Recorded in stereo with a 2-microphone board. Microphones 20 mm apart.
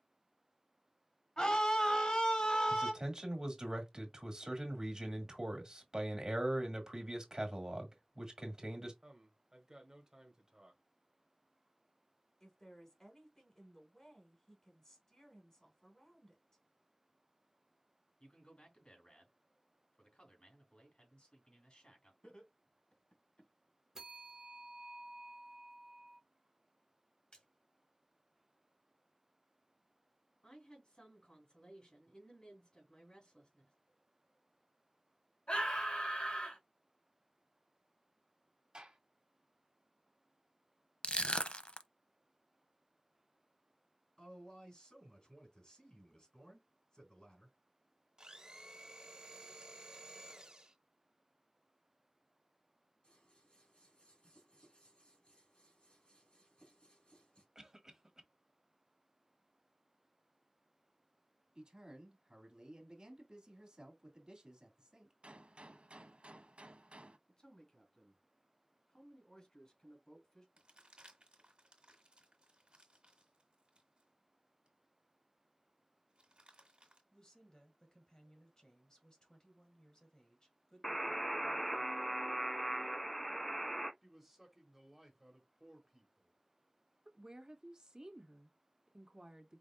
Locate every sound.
1.4 s a scream: 40° left (ahead or behind), 1.3 m; by 2.9 s 45° left (ahead or behind), 1.5 m
2.7 s a man speaking: 30° right (ahead or behind), 2 m
9.0 s a man speaking: 30° right (ahead or behind), 1.4 m
12.4 s a woman speaking: 30° left (ahead or behind), 2 m
18.2 s a man speaking: 55° left (ahead or behind), 2.5 m
22.2 s laughter: 60° left (ahead or behind), 2.5 m
23.9 s a bell: 20° right (ahead or behind), 1.5 m
27.3 s a splash: 45° left (ahead or behind), 1.8 m
30.4 s a woman speaking: 40° left (ahead or behind), 2.5 m
35.5 s a scream: 60° left (ahead or behind), 3.5 m
38.7 s a gunshot: 45° right (ahead or behind), 1.8 m
41.0 s crushing: 65° left (ahead or behind), 0.5 m
44.2 s a man speaking: 40° left (ahead or behind), 3.5 m
48.2 s a blender: 35° right (ahead or behind), 1.2 m
53.0 s scissors: 55° left (ahead or behind), 3 m
57.5 s a cough: 20° right (ahead or behind), 1.4 m
61.5 s a man speaking: 35° right (ahead or behind), 2 m
65.2 s a gunshot: 75° right (ahead or behind), 0.6 m
67.3 s a man speaking: 35° left (ahead or behind), 2.5 m
70.6 s crumpling: 50° right (ahead or behind), 1.7 m
77.1 s a woman speaking: 40° left (ahead or behind), 1.8 m
80.8 s a buzzer: 10° left (ahead or behind), 0.5 m
84.0 s a man speaking: 5° right (ahead or behind), 1.4 m
87.0 s a woman speaking: 35° right (ahead or behind), 1.4 m